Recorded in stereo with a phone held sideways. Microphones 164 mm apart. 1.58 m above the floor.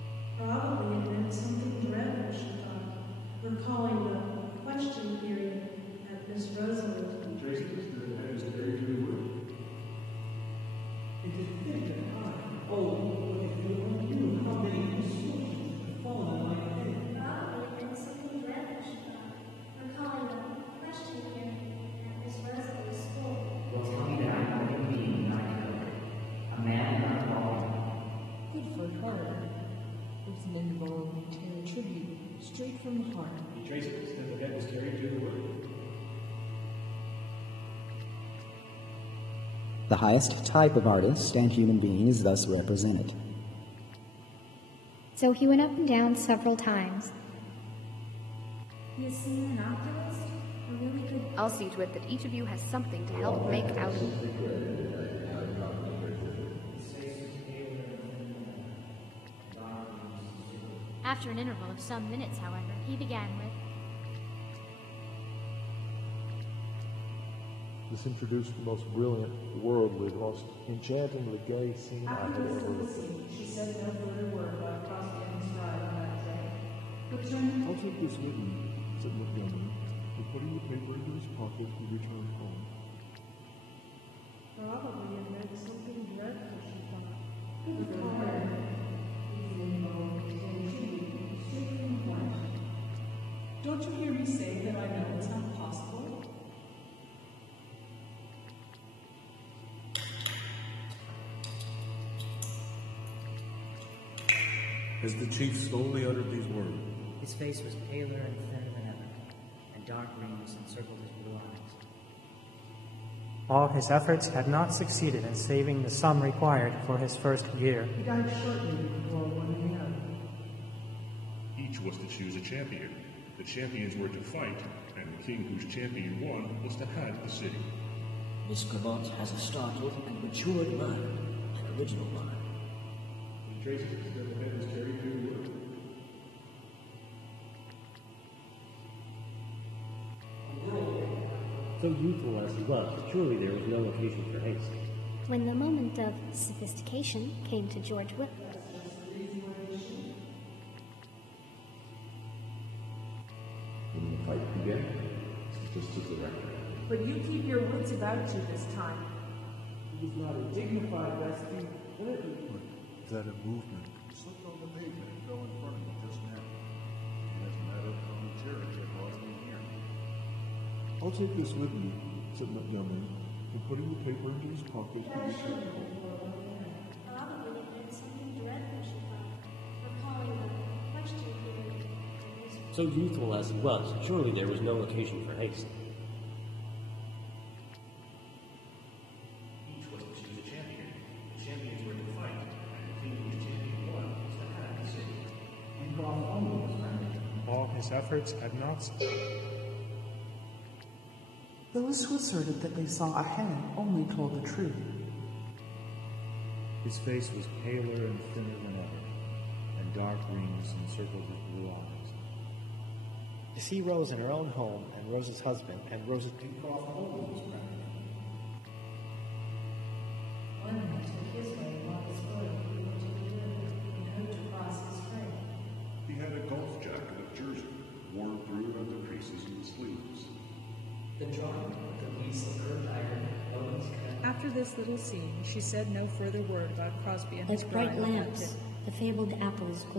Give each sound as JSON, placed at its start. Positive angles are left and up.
{"t": 0.4, "sound": "a woman speaking", "side_deg": -80, "distance_m": 7.0}
{"t": 7.2, "sound": "a man speaking", "side_deg": 30, "distance_m": 3.0}
{"t": 11.2, "sound": "a man speaking", "side_deg": -65, "distance_m": 4.0}
{"t": 17.1, "sound": "a woman speaking", "side_deg": -80, "distance_m": 8.0}
{"t": 23.7, "sound": "a man speaking", "side_deg": -60, "distance_m": 7.0}
{"t": 28.5, "sound": "a woman speaking", "side_deg": -35, "distance_m": 2.5}
{"t": 33.5, "sound": "a man speaking", "side_deg": -55, "distance_m": 4.0}
{"t": 39.9, "sound": "a man speaking", "side_deg": 35, "distance_m": 0.5}
{"t": 45.2, "sound": "a woman speaking", "side_deg": 55, "distance_m": 0.6}
{"t": 49.0, "sound": "a woman speaking", "side_deg": 85, "distance_m": 2.0}
{"t": 51.4, "sound": "a woman speaking", "side_deg": -10, "distance_m": 0.6}
{"t": 53.1, "sound": "a man speaking", "side_deg": -35, "distance_m": 4.5}
{"t": 56.7, "sound": "a man speaking", "side_deg": -40, "distance_m": 7.5}
{"t": 61.0, "sound": "a woman speaking", "side_deg": -5, "distance_m": 0.6}
{"t": 67.9, "sound": "a man speaking", "side_deg": 35, "distance_m": 0.6}
{"t": 72.1, "sound": "a woman speaking", "side_deg": 20, "distance_m": 3.5}
{"t": 77.7, "sound": "a man speaking", "side_deg": 45, "distance_m": 1.0}
{"t": 84.6, "sound": "a woman speaking", "side_deg": -60, "distance_m": 1.4}
{"t": 87.6, "sound": "a woman speaking", "side_deg": -75, "distance_m": 4.5}
{"t": 93.6, "sound": "a woman speaking", "side_deg": 40, "distance_m": 4.0}
{"t": 100.0, "sound": "crushing", "side_deg": -30, "distance_m": 3.0}
{"t": 105.0, "sound": "a man speaking", "side_deg": 15, "distance_m": 1.4}
{"t": 107.2, "sound": "a man speaking", "side_deg": -80, "distance_m": 1.5}
{"t": 113.5, "sound": "a man speaking", "side_deg": -15, "distance_m": 0.8}
{"t": 118.0, "sound": "a woman speaking", "side_deg": 15, "distance_m": 2.0}
{"t": 121.6, "sound": "a man speaking", "side_deg": 60, "distance_m": 1.6}
{"t": 128.4, "sound": "a man speaking", "side_deg": 30, "distance_m": 1.8}
{"t": 133.5, "sound": "a man speaking", "side_deg": -60, "distance_m": 3.0}
{"t": 140.4, "sound": "a woman speaking", "side_deg": -75, "distance_m": 10.0}
{"t": 141.8, "sound": "a man speaking", "side_deg": -55, "distance_m": 0.9}
{"t": 145.3, "sound": "a woman speaking", "side_deg": 45, "distance_m": 0.6}
{"t": 148.4, "sound": "a woman speaking", "side_deg": -35, "distance_m": 6.0}
{"t": 153.9, "sound": "a man speaking", "side_deg": -70, "distance_m": 2.0}
{"t": 156.9, "sound": "a woman speaking", "side_deg": -20, "distance_m": 2.5}
{"t": 159.9, "sound": "a woman speaking", "side_deg": -45, "distance_m": 1.7}
{"t": 162.5, "sound": "a man speaking", "side_deg": 20, "distance_m": 0.6}
{"t": 164.1, "sound": "a man speaking", "side_deg": -25, "distance_m": 2.0}
{"t": 171.0, "sound": "a man speaking", "side_deg": -45, "distance_m": 1.1}
{"t": 175.0, "sound": "a woman speaking", "side_deg": -40, "distance_m": 9.5}
{"t": 177.1, "sound": "a woman speaking", "side_deg": 35, "distance_m": 3.5}
{"t": 182.7, "sound": "a man speaking", "side_deg": -35, "distance_m": 1.1}
{"t": 189.7, "sound": "a man speaking", "side_deg": 15, "distance_m": 6.0}
{"t": 195.8, "sound": "a man speaking", "side_deg": -10, "distance_m": 5.5}
{"t": 197.5, "sound": "a man speaking", "side_deg": 65, "distance_m": 0.8}
{"t": 199.0, "sound": "a cowbell", "side_deg": -30, "distance_m": 5.0}
{"t": 201.7, "sound": "a woman speaking", "side_deg": -20, "distance_m": 1.5}
{"t": 206.8, "sound": "a man speaking", "side_deg": -65, "distance_m": 0.7}
{"t": 213.6, "sound": "a man speaking", "side_deg": -50, "distance_m": 0.6}
{"t": 216.4, "sound": "a man speaking", "side_deg": -60, "distance_m": 3.5}
{"t": 220.6, "sound": "a woman speaking", "side_deg": -35, "distance_m": 6.5}
{"t": 226.1, "sound": "a man speaking", "side_deg": -75, "distance_m": 2.5}
{"t": 231.2, "sound": "a man speaking", "side_deg": -65, "distance_m": 5.5}
{"t": 234.2, "sound": "a woman speaking", "side_deg": -65, "distance_m": 0.7}
{"t": 237.5, "sound": "a woman speaking", "side_deg": -45, "distance_m": 1.1}